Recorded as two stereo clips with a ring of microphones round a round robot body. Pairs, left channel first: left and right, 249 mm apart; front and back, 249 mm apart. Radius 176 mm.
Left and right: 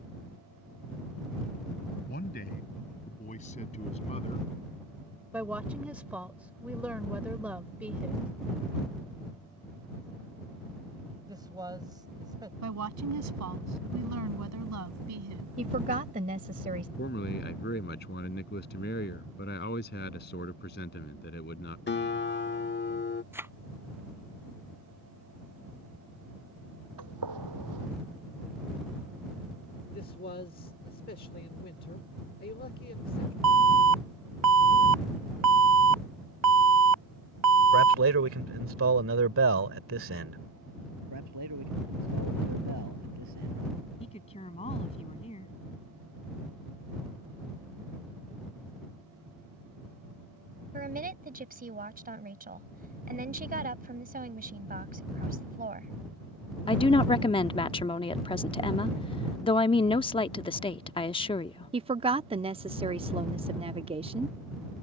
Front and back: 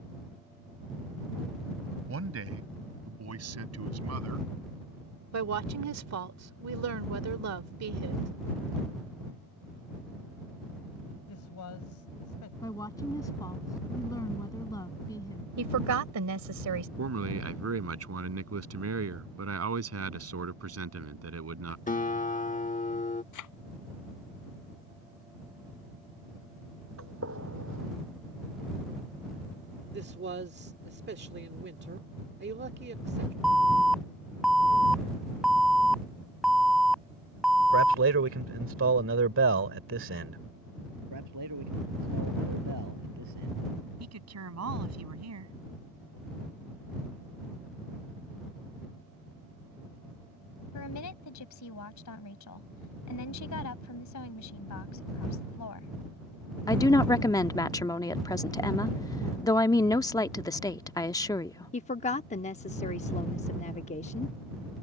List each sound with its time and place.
2.1 s a man speaking: 155° left; by 5.2 s 165° left
5.3 s a woman speaking: 175° right
11.2 s a man speaking: 15° right
12.6 s a woman speaking: 80° right
15.6 s a woman speaking: 160° right
17.0 s a man speaking: 155° left
21.9 s a guitar: 55° left
23.3 s a thud: 10° right
27.0 s a gunshot: 120° right
29.9 s a man speaking: 145° left
33.4 s an alarm: 90° right
37.7 s a man speaking: 135° right
41.1 s a man speaking: 135° right
44.0 s a woman speaking: 165° left
50.7 s a woman speaking: 35° right
56.7 s a woman speaking: 55° left
61.7 s a woman speaking: 40° right